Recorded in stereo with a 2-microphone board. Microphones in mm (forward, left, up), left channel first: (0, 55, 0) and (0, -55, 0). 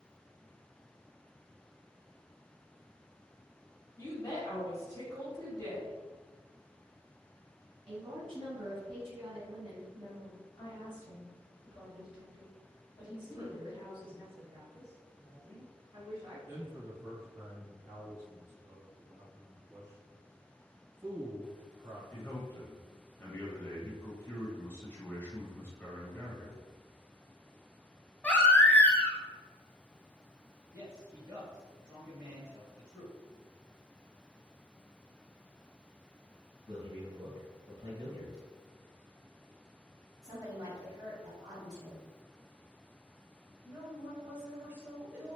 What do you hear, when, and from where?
4.0 s a woman speaking: 30° left (ahead or behind), 1.2 m
7.9 s a woman speaking: 50° right (ahead or behind), 1.8 m
9.9 s a woman speaking: 40° left (ahead or behind), 1.8 m
13.2 s a woman speaking: 45° right (ahead or behind), 1.6 m
16.5 s a man speaking: 20° right (ahead or behind), 1.1 m
22.1 s a man speaking: 20° left (ahead or behind), 1.0 m
28.2 s a baby crying: 15° left (ahead or behind), 0.5 m
30.7 s a man speaking: 30° right (ahead or behind), 1.4 m
36.6 s a man speaking: 40° right (ahead or behind), 1.7 m
40.2 s a woman speaking: 35° right (ahead or behind), 1.6 m
43.6 s a woman speaking: 15° right (ahead or behind), 1.1 m